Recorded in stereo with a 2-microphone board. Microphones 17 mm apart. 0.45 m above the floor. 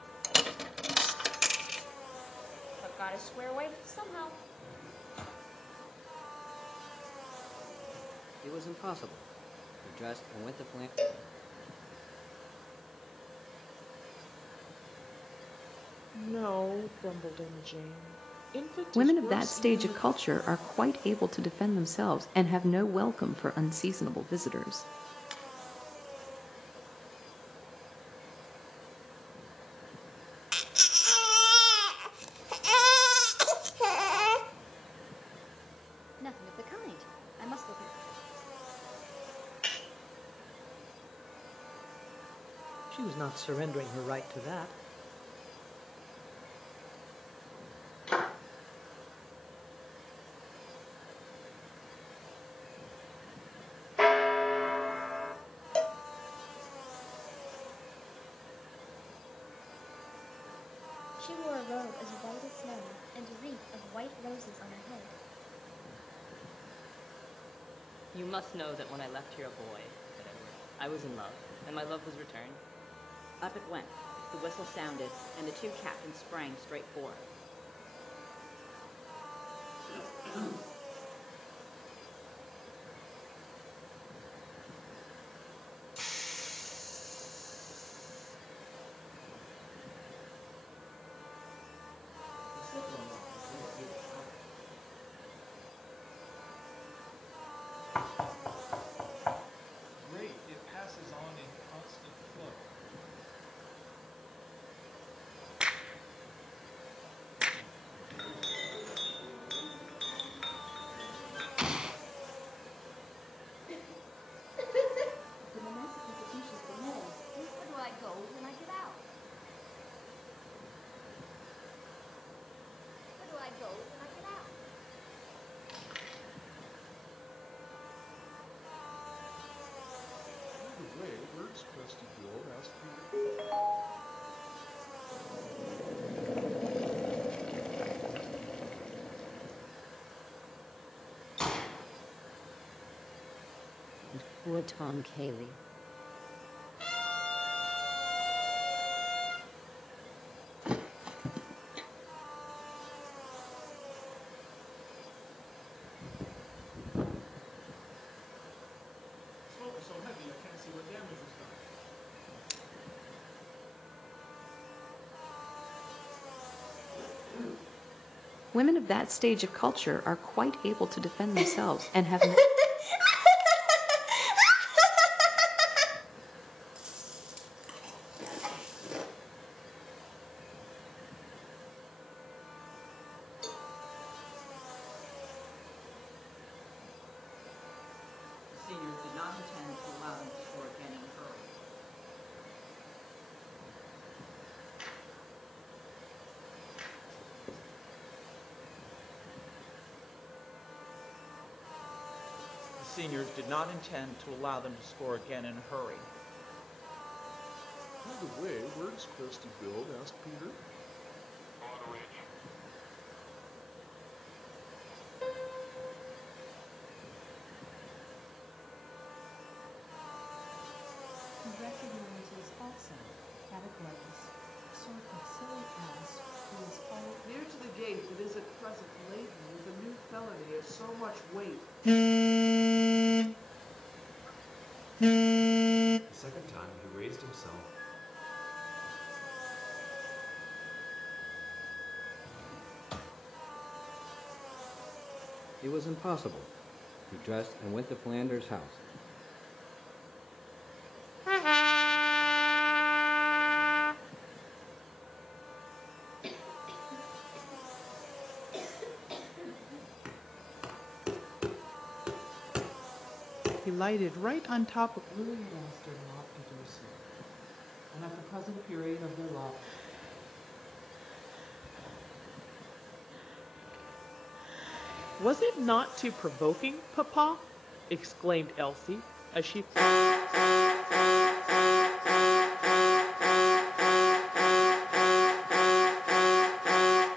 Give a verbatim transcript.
But got it square away somehow. It was impossible. We dressed and went to plan. No, grumbled Emma Jane. Infant Women of that stage of culture are quite able to defend themselves and have no welcome for unseasonable visitors. Nothing of the kind. I must look at it. She was not surrendering her right to that. She wore a robe as white as snow, and a wreath of white roses on her head. You must know that when I left here a boy, said Edward, I was in love, and my love was returned. Up it went. The whistle sounded, and the two captains sprang straight forth. Great, it passes on in constant flow. The monastic institutions for men. Where do I go when I get out? Where do I go when I get out? By the way, where's Crusty Bill? Asked Peter. Poor Tom Cayley. Smoke is so heavy I can't see what damage was done. Women of that stage of culture are quite able to defend themselves and have no The seniors did not intend to allow them to score again in a hurry. The seniors did not intend to allow them to score again in a hurry. By the way, where's Crusty Bill? Asked Peter. Moderate. He recognizes also Cataglaeus, a sort of silly ass who is always near to the gate that is at present laden with a new felony of so much weight. The second time he raised himself. It was impossible. He dressed and went to Flanders' house. He lighted right on top of Louis had asked her not to do so. And at the present period of their love, was it not too provoking, Papa? Exclaimed Elsie, as she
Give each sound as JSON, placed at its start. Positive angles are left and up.
{"t": 0.2, "sound": "a dropped coin", "side_deg": -15, "distance_m": 0.9}
{"t": 2.8, "sound": "a woman speaking", "side_deg": 65, "distance_m": 2.5}
{"t": 4.6, "sound": "a drawer", "side_deg": 85, "distance_m": 5.5}
{"t": 8.4, "sound": "a man speaking", "side_deg": 5, "distance_m": 1.0}
{"t": 11.0, "sound": "a cowbell", "side_deg": 85, "distance_m": 2.0}
{"t": 16.1, "sound": "a woman speaking", "side_deg": 25, "distance_m": 1.2}
{"t": 18.9, "sound": "a woman speaking", "side_deg": -5, "distance_m": 0.7}
{"t": 25.3, "sound": "a ringtone", "side_deg": -45, "distance_m": 3.5}
{"t": 30.5, "sound": "a baby crying", "side_deg": -20, "distance_m": 1.2}
{"t": 36.2, "sound": "a woman speaking", "side_deg": -25, "distance_m": 1.3}
{"t": 39.6, "sound": "breaking glass", "side_deg": 65, "distance_m": 8.5}
{"t": 42.9, "sound": "a man speaking", "side_deg": -25, "distance_m": 1.1}
{"t": 48.1, "sound": "a clap", "side_deg": 50, "distance_m": 7.5}
{"t": 54.0, "sound": "a bell", "side_deg": 5, "distance_m": 1.6}
{"t": 55.8, "sound": "a cowbell", "side_deg": 65, "distance_m": 0.7}
{"t": 61.2, "sound": "a woman speaking", "side_deg": 65, "distance_m": 2.0}
{"t": 68.1, "sound": "a woman speaking", "side_deg": 15, "distance_m": 1.3}
{"t": 73.4, "sound": "a woman speaking", "side_deg": 15, "distance_m": 1.1}
{"t": 79.9, "sound": "a cough", "side_deg": -10, "distance_m": 6.0}
{"t": 86.0, "sound": "a hiss", "side_deg": 10, "distance_m": 1.7}
{"t": 92.5, "sound": "a man speaking", "side_deg": 65, "distance_m": 6.0}
{"t": 98.0, "sound": "knocking", "side_deg": 40, "distance_m": 2.0}
{"t": 100.0, "sound": "a man speaking", "side_deg": 15, "distance_m": 3.5}
{"t": 105.6, "sound": "a crack", "side_deg": -65, "distance_m": 0.9}
{"t": 108.1, "sound": "a clink", "side_deg": 15, "distance_m": 5.0}
{"t": 111.6, "sound": "an explosion", "side_deg": -60, "distance_m": 1.9}
{"t": 113.7, "sound": "laughter", "side_deg": 70, "distance_m": 9.5}
{"t": 115.4, "sound": "a woman speaking", "side_deg": 50, "distance_m": 7.5}
{"t": 117.6, "sound": "a woman speaking", "side_deg": -5, "distance_m": 3.0}
{"t": 123.2, "sound": "a woman speaking", "side_deg": 20, "distance_m": 2.0}
{"t": 125.7, "sound": "chewing", "side_deg": -35, "distance_m": 7.0}
{"t": 130.6, "sound": "a man speaking", "side_deg": 30, "distance_m": 2.5}
{"t": 133.1, "sound": "a ringtone", "side_deg": -75, "distance_m": 2.0}
{"t": 135.1, "sound": "boiling", "side_deg": 65, "distance_m": 1.7}
{"t": 141.4, "sound": "a gunshot", "side_deg": 45, "distance_m": 3.5}
{"t": 144.1, "sound": "a woman speaking", "side_deg": 5, "distance_m": 0.7}
{"t": 146.8, "sound": "a trumpet", "side_deg": 65, "distance_m": 7.5}
{"t": 150.7, "sound": "a thud", "side_deg": -85, "distance_m": 0.9}
{"t": 155.5, "sound": "breathing", "side_deg": -60, "distance_m": 3.0}
{"t": 159.5, "sound": "a man speaking", "side_deg": 30, "distance_m": 6.0}
{"t": 162.5, "sound": "scissors", "side_deg": -35, "distance_m": 1.3}
{"t": 166.9, "sound": "a cough", "side_deg": -15, "distance_m": 7.0}
{"t": 168.5, "sound": "a woman speaking", "side_deg": 15, "distance_m": 0.9}
{"t": 171.4, "sound": "laughter", "side_deg": -10, "distance_m": 2.5}
{"t": 176.8, "sound": "chewing", "side_deg": -55, "distance_m": 6.0}
{"t": 178.2, "sound": "a sneeze", "side_deg": -70, "distance_m": 5.0}
{"t": 183.4, "sound": "a cowbell", "side_deg": -45, "distance_m": 2.5}
{"t": 188.5, "sound": "a woman speaking", "side_deg": -60, "distance_m": 5.5}
{"t": 194.8, "sound": "a crack", "side_deg": -55, "distance_m": 5.5}
{"t": 197.1, "sound": "writing", "side_deg": 20, "distance_m": 1.7}
{"t": 202.8, "sound": "a woman speaking", "side_deg": 20, "distance_m": 1.6}
{"t": 208.0, "sound": "a man speaking", "side_deg": 0, "distance_m": 1.2}
{"t": 211.6, "sound": "a man speaking", "side_deg": 0, "distance_m": 3.5}
{"t": 215.2, "sound": "a piano", "side_deg": 15, "distance_m": 1.4}
{"t": 221.4, "sound": "a woman speaking", "side_deg": -55, "distance_m": 2.5}
{"t": 227.2, "sound": "a woman speaking", "side_deg": 25, "distance_m": 4.0}
{"t": 231.8, "sound": "a phone buzzing", "side_deg": 65, "distance_m": 0.8}
{"t": 236.1, "sound": "a man speaking", "side_deg": -10, "distance_m": 5.5}
{"t": 237.8, "sound": "a flute", "side_deg": 30, "distance_m": 3.5}
{"t": 242.2, "sound": "a drawer", "side_deg": 25, "distance_m": 3.0}
{"t": 245.6, "sound": "a man speaking", "side_deg": -5, "distance_m": 0.9}
{"t": 251.3, "sound": "a trumpet", "side_deg": 40, "distance_m": 0.8}
{"t": 256.2, "sound": "a cough", "side_deg": -25, "distance_m": 9.5}
{"t": 260.1, "sound": "knocking", "side_deg": -60, "distance_m": 3.0}
{"t": 263.6, "sound": "a woman speaking", "side_deg": 25, "distance_m": 0.8}
{"t": 265.1, "sound": "a woman speaking", "side_deg": -30, "distance_m": 5.0}
{"t": 269.6, "sound": "whispering", "side_deg": -45, "distance_m": 4.0}
{"t": 275.2, "sound": "a woman speaking", "side_deg": 10, "distance_m": 0.7}
{"t": 279.8, "sound": "an alarm", "side_deg": 40, "distance_m": 4.0}